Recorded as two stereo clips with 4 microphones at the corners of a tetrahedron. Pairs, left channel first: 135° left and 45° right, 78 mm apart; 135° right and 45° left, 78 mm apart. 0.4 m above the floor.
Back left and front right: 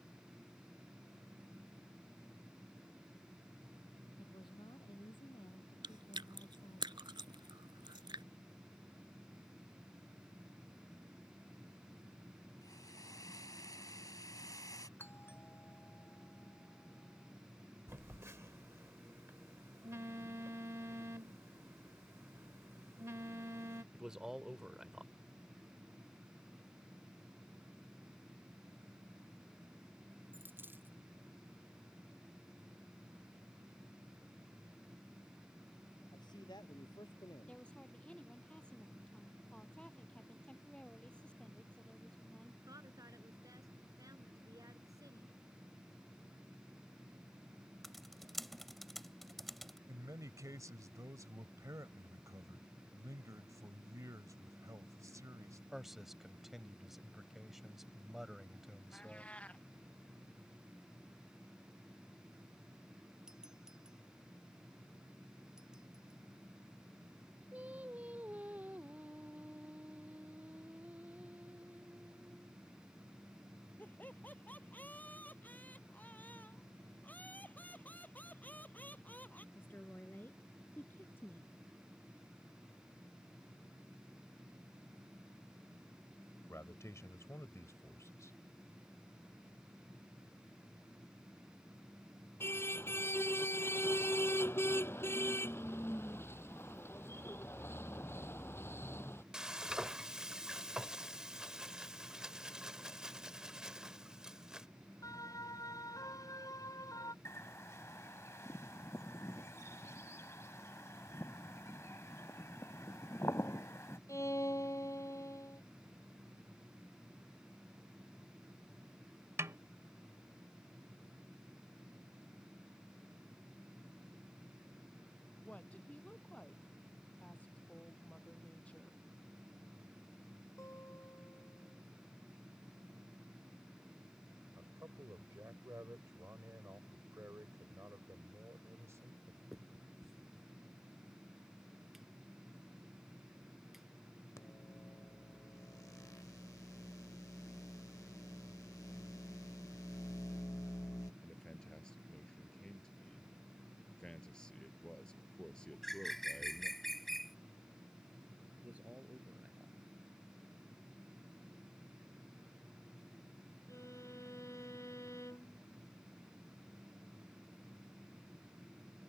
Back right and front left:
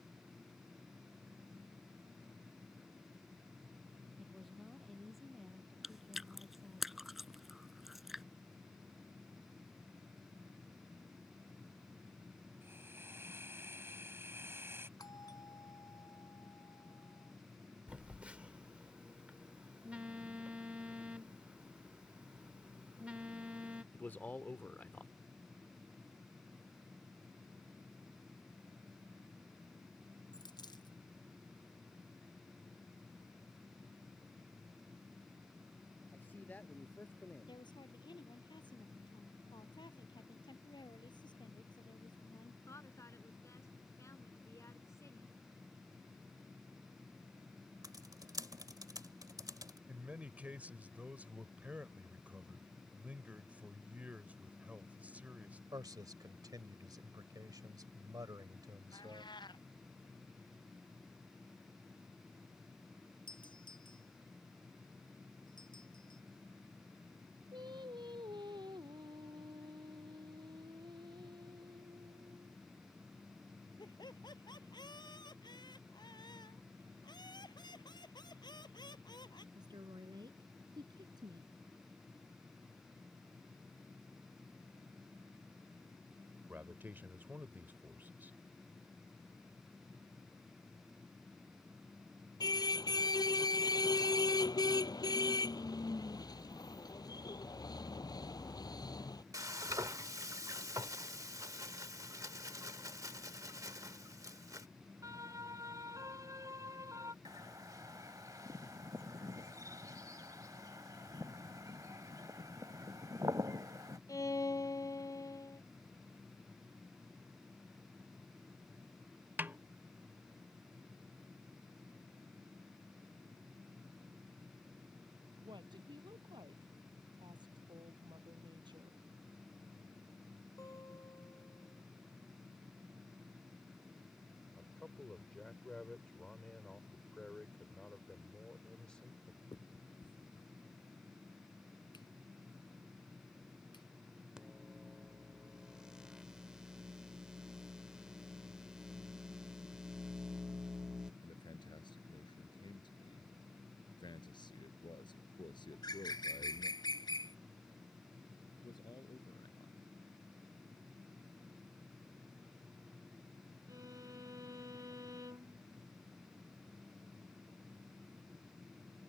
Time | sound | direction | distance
4.2 | a woman speaking | 135° left | ?
5.8 | chewing | 40° right | ?
12.6 | a hiss | 100° left | ?
15.0 | a doorbell | 170° right | ?
17.9 | a phone buzzing | 20° right | ?
23.9 | a man speaking | 110° right | ?
30.3 | a dropped coin | 110° right | ?
36.1 | a man speaking | 155° left | ?
37.5 | a woman speaking | 150° right | ?
42.7 | a woman speaking | 85° right | ?
47.8 | typing on a keyboard | 45° left | ?
49.9 | a man speaking | 20° right | ?
55.7 | a man speaking | 40° left | ?
58.9 | a cat meowing | 150° right | ?
63.3 | a doorbell | 125° right | ?
67.5 | singing | 25° left | ?
73.8 | laughter | 160° right | ?
79.5 | a woman speaking | 70° left | ?
86.5 | a man speaking | 100° left | ?
92.4 | a car horn | 165° right | ?
99.3 | frying | 30° left | ?
105.0 | a siren | 90° left | ?
107.2 | a bird | 85° left | ?
114.1 | a violin | 175° right | ?
119.4 | a snare drum | 10° right | ?
125.4 | a woman speaking | 60° left | ?
130.6 | a guitar | 175° right | ?
134.6 | a man speaking | 65° right | ?
139.5 | a finger snap | 130° right | ?
144.4 | a microwave | 120° left | ?
151.2 | a man speaking | 145° right | ?
155.7 | a bird | 140° right | ?
158.6 | a man speaking | 120° right | ?
163.7 | a violin | 85° left | ?